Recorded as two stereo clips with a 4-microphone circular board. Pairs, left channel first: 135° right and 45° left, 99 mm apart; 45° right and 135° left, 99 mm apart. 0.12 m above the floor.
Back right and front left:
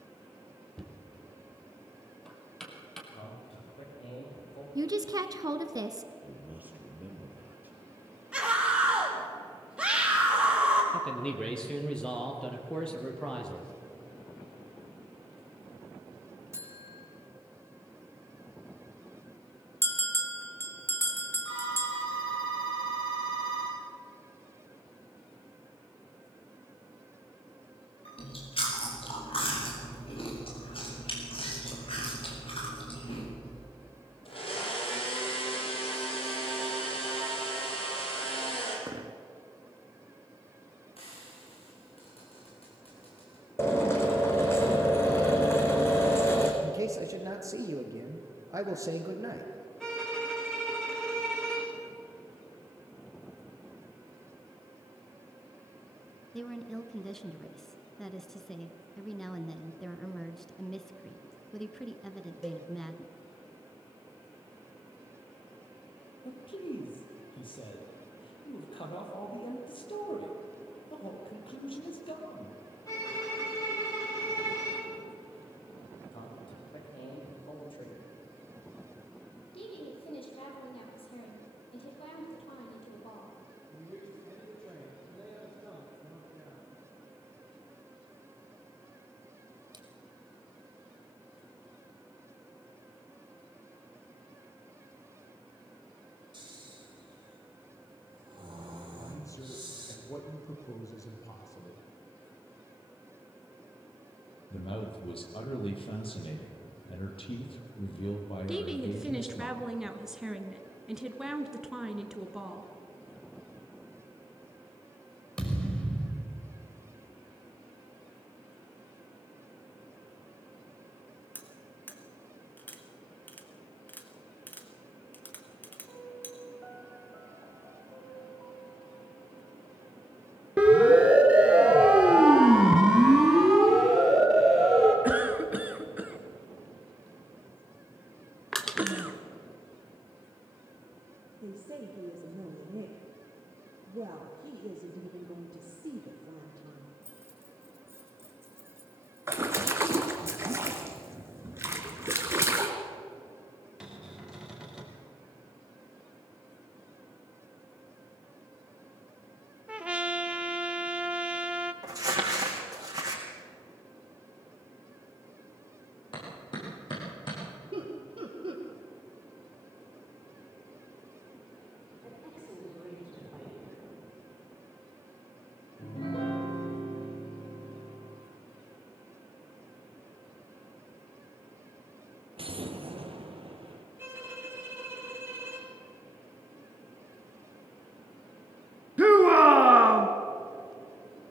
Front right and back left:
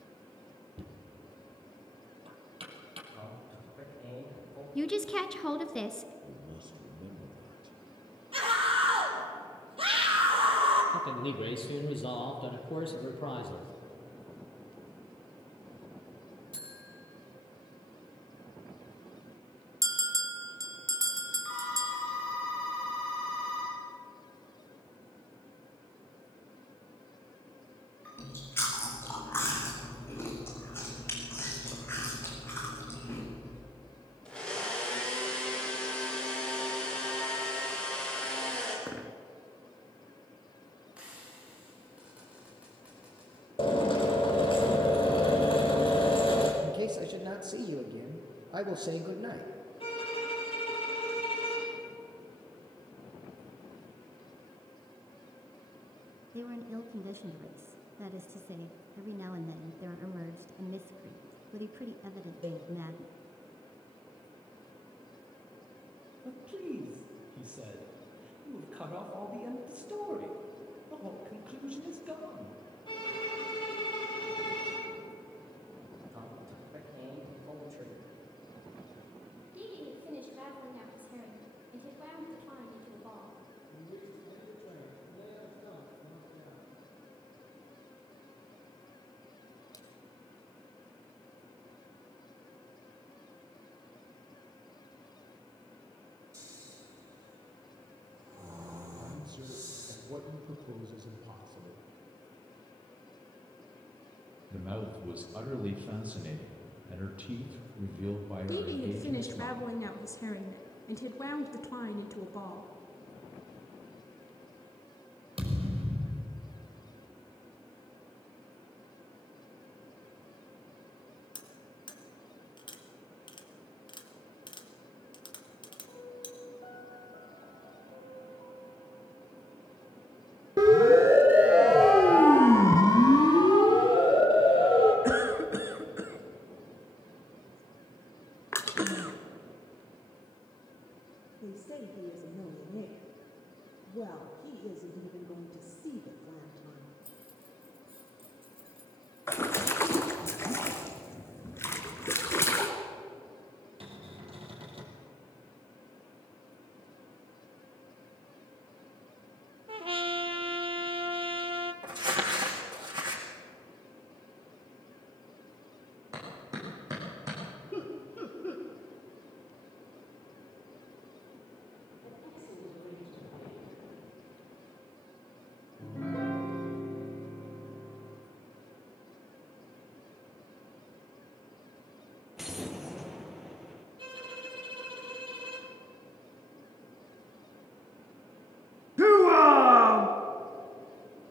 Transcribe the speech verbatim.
You just catch hold of this. Captain Libre soon resolved on a course of reprisals. I should not see you again, I will say good night. They were an ill-conditioned race. That is to say, every now and then there emerged a miscreant with a pretty evident vein of madness. But please, he said, you have cut off all the end of the story. The whole conclusion is gone. What you propose is impossible. The mouth was utterly fascinating, and her teeth revealed by her... Davy had finished raveling out his herring net, and had wound the twine into a ball. They say he is a millionaire. Well, he isn't even going to see the lantern.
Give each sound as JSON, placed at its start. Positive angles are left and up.
{"t": 0.8, "sound": "knocking", "azimuth_deg": 140, "distance_m": 3.5}
{"t": 3.1, "sound": "a man speaking", "azimuth_deg": -120, "distance_m": 10.0}
{"t": 4.8, "sound": "a woman speaking", "azimuth_deg": 35, "distance_m": 1.3}
{"t": 6.2, "sound": "a man speaking", "azimuth_deg": 115, "distance_m": 2.5}
{"t": 8.3, "sound": "a scream", "azimuth_deg": 125, "distance_m": 4.5}
{"t": 10.9, "sound": "a man speaking", "azimuth_deg": -55, "distance_m": 3.5}
{"t": 16.5, "sound": "a buzzer", "azimuth_deg": 105, "distance_m": 3.5}
{"t": 19.8, "sound": "a bell", "azimuth_deg": 170, "distance_m": 2.0}
{"t": 21.4, "sound": "a phone ringing", "azimuth_deg": -120, "distance_m": 9.0}
{"t": 28.2, "sound": "chewing", "azimuth_deg": -110, "distance_m": 6.0}
{"t": 34.2, "sound": "a blender", "azimuth_deg": -125, "distance_m": 5.0}
{"t": 38.9, "sound": "a dropped coin", "azimuth_deg": 60, "distance_m": 0.9}
{"t": 41.0, "sound": "frying", "azimuth_deg": -145, "distance_m": 8.0}
{"t": 43.6, "sound": "a drill", "azimuth_deg": -70, "distance_m": 3.5}
{"t": 46.6, "sound": "a man speaking", "azimuth_deg": 100, "distance_m": 3.0}
{"t": 49.8, "sound": "a violin", "azimuth_deg": -50, "distance_m": 6.0}
{"t": 56.3, "sound": "a woman speaking", "azimuth_deg": 145, "distance_m": 1.3}
{"t": 62.4, "sound": "a cowbell", "azimuth_deg": 135, "distance_m": 3.0}
{"t": 66.2, "sound": "a man speaking", "azimuth_deg": -150, "distance_m": 4.0}
{"t": 72.9, "sound": "a violin", "azimuth_deg": -80, "distance_m": 9.0}
{"t": 76.1, "sound": "a man speaking", "azimuth_deg": -165, "distance_m": 8.0}
{"t": 79.5, "sound": "a woman speaking", "azimuth_deg": -150, "distance_m": 6.0}
{"t": 83.7, "sound": "a man speaking", "azimuth_deg": -55, "distance_m": 6.0}
{"t": 89.7, "sound": "a splash", "azimuth_deg": 5, "distance_m": 3.5}
{"t": 96.3, "sound": "snoring", "azimuth_deg": 80, "distance_m": 4.5}
{"t": 99.0, "sound": "a man speaking", "azimuth_deg": 170, "distance_m": 3.0}
{"t": 104.5, "sound": "a man speaking", "azimuth_deg": -150, "distance_m": 4.0}
{"t": 108.5, "sound": "a woman speaking", "azimuth_deg": -35, "distance_m": 1.8}
{"t": 115.4, "sound": "a thud", "azimuth_deg": 145, "distance_m": 5.5}
{"t": 121.3, "sound": "cutlery clinking", "azimuth_deg": -65, "distance_m": 1.7}
{"t": 125.9, "sound": "a piano", "azimuth_deg": -60, "distance_m": 7.0}
{"t": 130.6, "sound": "a siren", "azimuth_deg": 115, "distance_m": 3.0}
{"t": 135.0, "sound": "a cough", "azimuth_deg": 105, "distance_m": 1.7}
{"t": 138.5, "sound": "crushing", "azimuth_deg": -55, "distance_m": 1.5}
{"t": 141.4, "sound": "a woman speaking", "azimuth_deg": -5, "distance_m": 2.5}
{"t": 147.0, "sound": "keys jangling", "azimuth_deg": 110, "distance_m": 4.5}
{"t": 149.3, "sound": "a splash", "azimuth_deg": 0, "distance_m": 2.0}
{"t": 153.8, "sound": "a cupboard door", "azimuth_deg": 130, "distance_m": 3.5}
{"t": 159.7, "sound": "a trumpet", "azimuth_deg": 120, "distance_m": 1.0}
{"t": 161.8, "sound": "crumpling", "azimuth_deg": 95, "distance_m": 4.5}
{"t": 166.1, "sound": "a clap", "azimuth_deg": -170, "distance_m": 8.5}
{"t": 167.7, "sound": "laughter", "azimuth_deg": 25, "distance_m": 3.0}
{"t": 172.0, "sound": "a woman speaking", "azimuth_deg": -40, "distance_m": 6.5}
{"t": 175.8, "sound": "a piano", "azimuth_deg": -115, "distance_m": 6.5}
{"t": 182.4, "sound": "an explosion", "azimuth_deg": 50, "distance_m": 1.6}
{"t": 184.0, "sound": "a violin", "azimuth_deg": 110, "distance_m": 3.5}
{"t": 189.0, "sound": "a shout", "azimuth_deg": 105, "distance_m": 1.2}